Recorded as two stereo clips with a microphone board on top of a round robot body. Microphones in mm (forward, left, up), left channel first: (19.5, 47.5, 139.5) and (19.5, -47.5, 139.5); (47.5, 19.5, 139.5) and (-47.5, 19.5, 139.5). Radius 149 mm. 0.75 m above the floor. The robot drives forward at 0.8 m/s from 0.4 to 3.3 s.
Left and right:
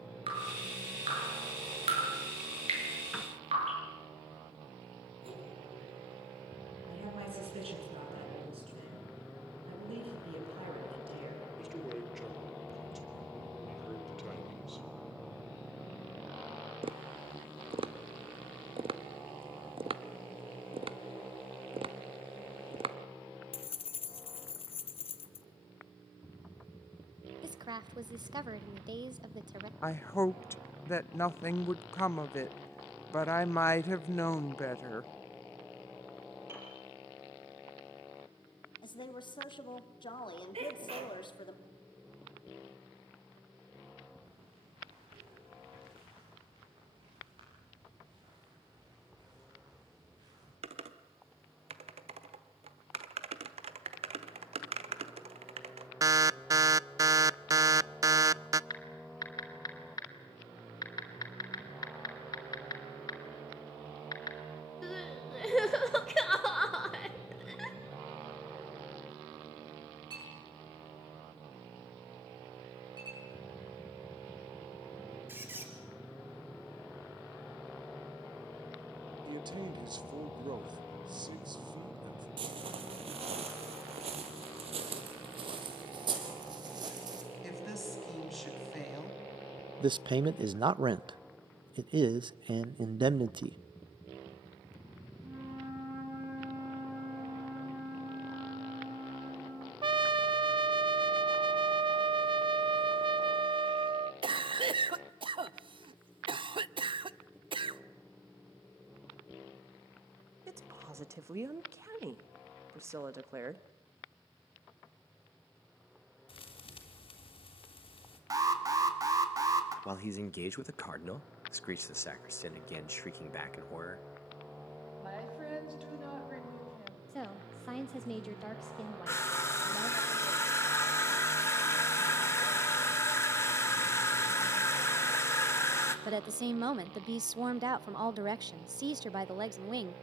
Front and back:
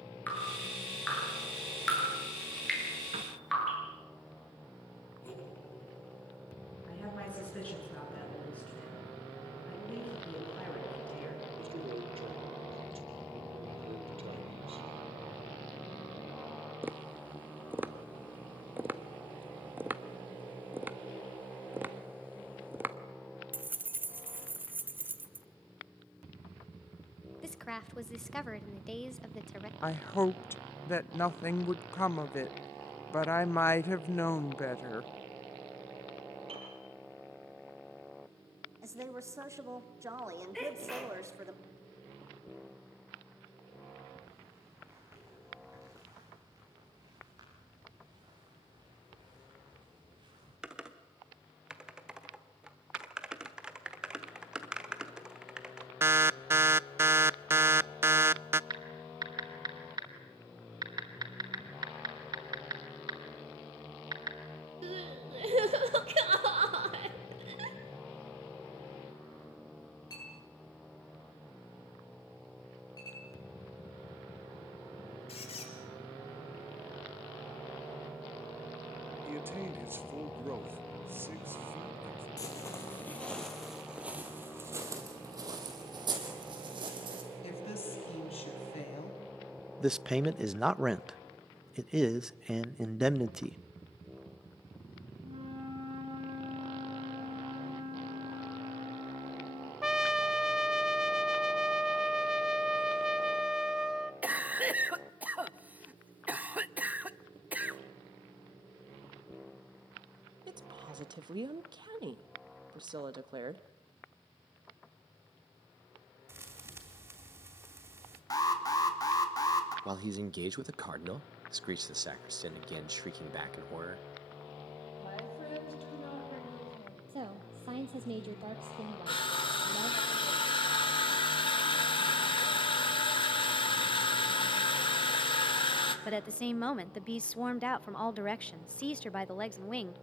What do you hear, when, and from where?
0.3 s dripping: 75° right, 8 m; by 3.8 s 90° right, 7.5 m
3.1 s a piano: straight behind, 1.9 m
5.2 s cutlery clinking: 70° right, 5 m
6.9 s a woman speaking: 75° right, 9.5 m
11.6 s a man speaking: straight behind, 3.5 m
16.8 s tapping: 110° right, 1.1 m
23.5 s keys jangling: 110° left, 1.1 m
27.4 s a woman speaking: 80° right, 1.0 m
29.8 s a woman speaking: 45° left, 0.5 m
36.5 s a piano: 155° right, 8 m
38.8 s a woman speaking: 125° left, 2.5 m
40.5 s a sneeze: 85° right, 4.5 m
44.2 s footsteps: 105° right, 7.5 m; by 50.5 s 135° right, 14.5 m
50.6 s typing on a keyboard: 95° right, 1.1 m
56.0 s an alarm: 125° right, 0.5 m
58.7 s typing on a keyboard: 140° left, 3.5 m
64.8 s crying: 175° left, 0.5 m
70.1 s a clink: 50° right, 8 m
75.3 s a squeak: 20° right, 3 m
79.2 s a man speaking: 115° right, 1.5 m
82.4 s footsteps: 55° right, 1.4 m; by 87.2 s 140° right, 2.5 m
87.4 s a woman speaking: straight ahead, 5.5 m
89.8 s a man speaking: 95° right, 0.5 m
95.2 s a flute: 155° right, 9 m
99.8 s a trumpet: 95° right, 1.0 m
104.2 s a cough: 105° right, 0.8 m
110.5 s a woman speaking: 145° right, 1.1 m
116.3 s a thud: 120° left, 3.5 m
118.3 s an alarm: 45° right, 2.5 m
119.8 s a man speaking: 145° left, 0.8 m
125.0 s a woman speaking: 10° right, 7 m
127.1 s a woman speaking: 175° left, 1.3 m
129.1 s crushing: 30° left, 1.8 m
136.1 s a woman speaking: 70° right, 0.5 m